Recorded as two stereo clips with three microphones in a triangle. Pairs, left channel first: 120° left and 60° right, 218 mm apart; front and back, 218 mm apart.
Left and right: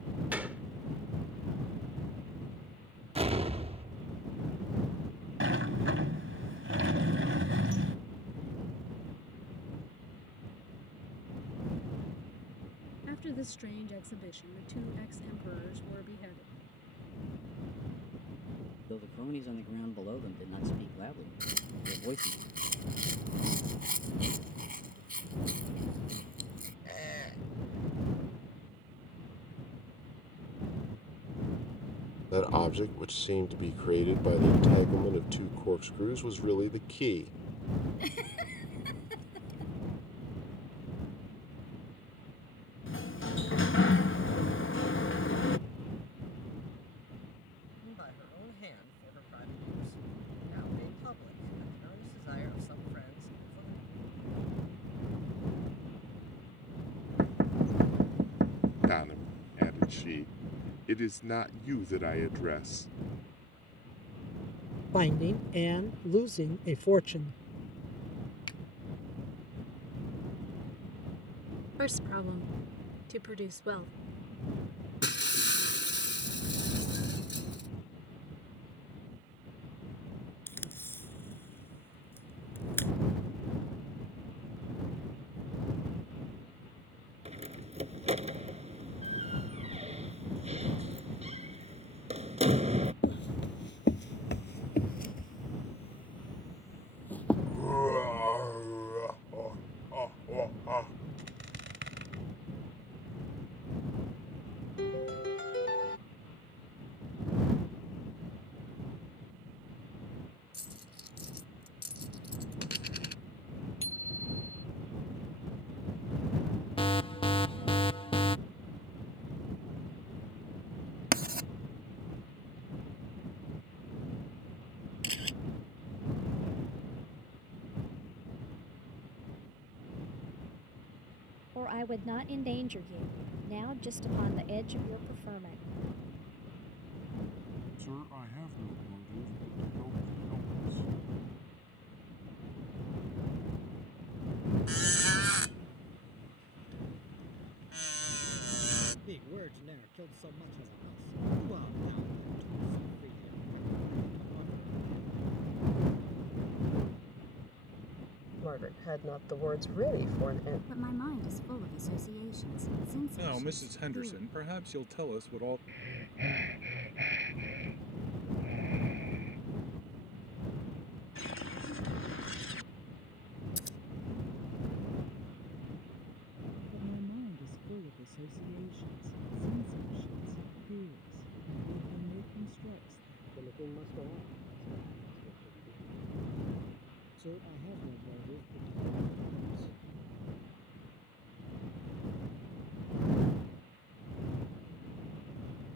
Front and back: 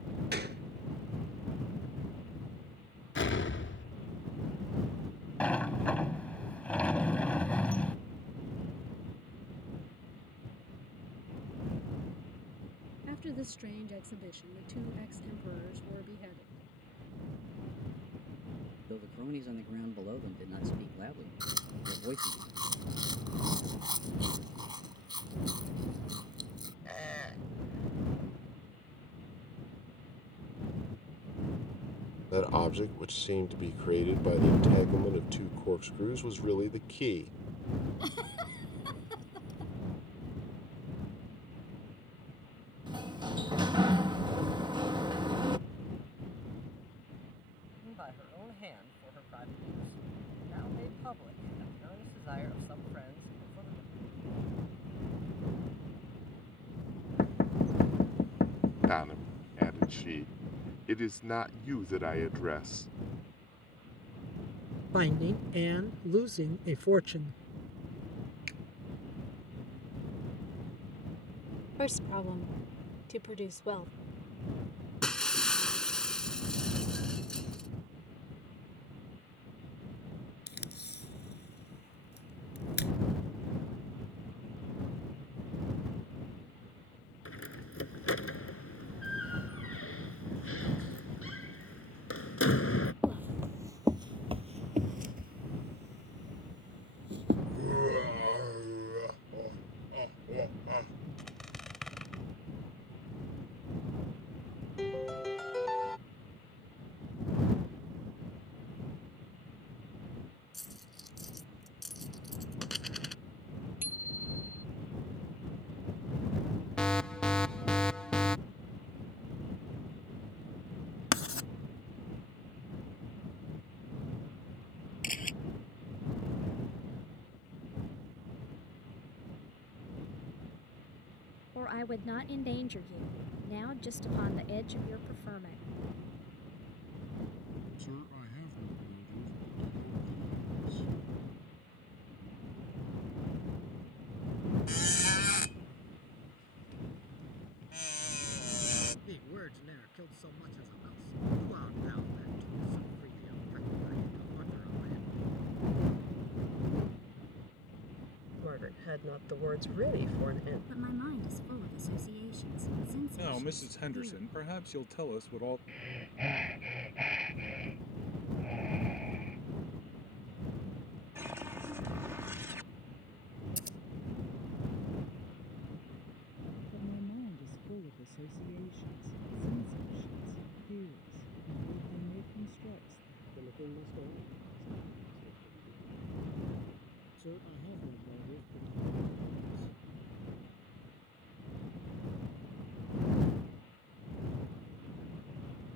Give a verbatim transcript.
After this strange exhibition, the two ex-emperors were beheaded. Though the cronies on the ground below them did not speak loudly, their voices That object, which seemed to be created by the entanglement of two corkscrews, was really the key. It is not you that I address. Finding and losing a fortune. First problem, to produce wealth. Or I would not endanger you, now just upon the edge of your preferment. Sir, I have no motive but to help you. Big words never killed so much as a mouse. Go out now and talk so freely of Margaret had not the words ready for an end. But my mind is full of associations. Sensations. Now, Missus Henderson, perhaps you'll tell us what all... But my mind is full of associations, sensations, fears, and what they may construct. The living must go on. Sir, I have no motive but to help you.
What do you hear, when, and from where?
0.3 s a gunshot: 140° right
3.1 s an explosion: straight ahead
5.4 s a sliding door: 85° right
13.1 s a woman speaking: 140° left
18.9 s a man speaking: 160° left
21.4 s chewing: 110° right
26.9 s a squeak: 85° left
32.3 s a man speaking: 60° left
38.0 s a giggle: 70° left
42.9 s a sliding door: 115° left
47.7 s a man speaking: 100° left
57.2 s knocking: 35° right
58.9 s a man speaking: 85° left
64.9 s a woman speaking: 170° left
68.5 s a finger snap: straight behind
71.8 s a woman speaking: 60° right
75.0 s breaking glass: 85° left
80.5 s tape being pulled: 40° left
87.2 s a door slam: straight ahead
93.0 s footsteps: 95° left; by 97.4 s 155° right
97.5 s laughter: 160° right
101.2 s a squeak: 90° right
104.8 s a piano: 90° left
110.5 s a dropped coin: 90° left
113.8 s a bicycle bell: 100° left
116.8 s an alarm: 80° left
121.1 s writing: 10° right
125.0 s a camera shutter: 50° right
131.6 s a woman speaking: 10° right
137.8 s a man speaking: 20° left
144.7 s a squeak: 50° right
149.1 s a man speaking: straight ahead
158.4 s a woman speaking: 165° right
160.7 s a woman speaking: 165° right
163.2 s a man speaking: 35° right
165.7 s breathing: 95° right
171.2 s a whoosh: 100° left
173.6 s scissors: 135° left
176.7 s a woman speaking: 35° right
183.3 s a man speaking: 145° right
187.2 s a man speaking: 20° right